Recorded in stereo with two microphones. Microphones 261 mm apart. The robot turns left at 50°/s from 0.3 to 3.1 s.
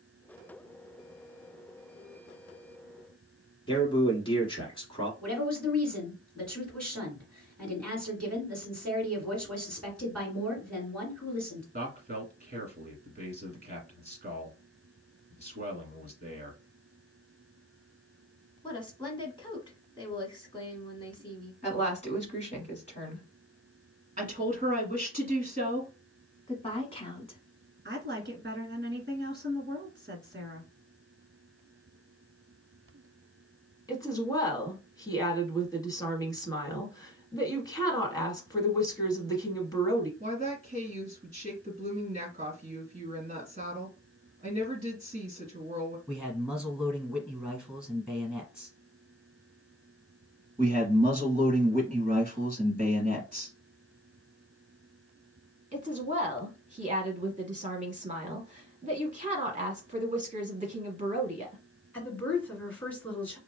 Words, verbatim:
Caribou and deer tracks crop. Whatever was the reason, the truth was shunned, and an answer given, the sincerity of which was suspected by more than one who listened. Doc felt carefully at the base of the captain's skull. The swelling was there. "What a splendid coat!" they will exclaim when they see me. At last it was Grushenka's turn. "I told her I wished to do so." "Goodbye, Count." "I'd like it better than anything else in the world," said Sarah. "It's as well," he added with a disarming smile, "that you cannot ask for the whiskers of the King of Barodi." "Why, that cayuse would shake the blooming neck off you if you were in that saddle. I never did see such a whirlwind." We had muzzle-loading Whitney rifles and bayonets. We had muzzle-loading Whitney rifles and bayonets. "It's as well," he added with a disarming smile, "that you cannot ask for the whiskers of the King of Barodia." At the birth of her first little child,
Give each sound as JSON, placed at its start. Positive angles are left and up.
{"t": 3.7, "sound": "a man speaking", "side_deg": 20, "distance_m": 1.2}
{"t": 5.2, "sound": "a woman speaking", "side_deg": 5, "distance_m": 1.9}
{"t": 11.7, "sound": "a man speaking", "side_deg": -35, "distance_m": 1.5}
{"t": 18.6, "sound": "a woman speaking", "side_deg": 20, "distance_m": 1.1}
{"t": 21.6, "sound": "a woman speaking", "side_deg": 25, "distance_m": 1.2}
{"t": 24.2, "sound": "a woman speaking", "side_deg": -30, "distance_m": 1.7}
{"t": 26.5, "sound": "a woman speaking", "side_deg": 25, "distance_m": 1.1}
{"t": 27.9, "sound": "a woman speaking", "side_deg": -40, "distance_m": 1.4}
{"t": 33.9, "sound": "a woman speaking", "side_deg": 15, "distance_m": 1.3}
{"t": 40.2, "sound": "a woman speaking", "side_deg": -30, "distance_m": 2.0}
{"t": 46.1, "sound": "a man speaking", "side_deg": -5, "distance_m": 1.5}
{"t": 50.6, "sound": "a man speaking", "side_deg": -30, "distance_m": 1.2}
{"t": 55.7, "sound": "a woman speaking", "side_deg": -25, "distance_m": 1.1}
{"t": 61.9, "sound": "a woman speaking", "side_deg": 5, "distance_m": 2.0}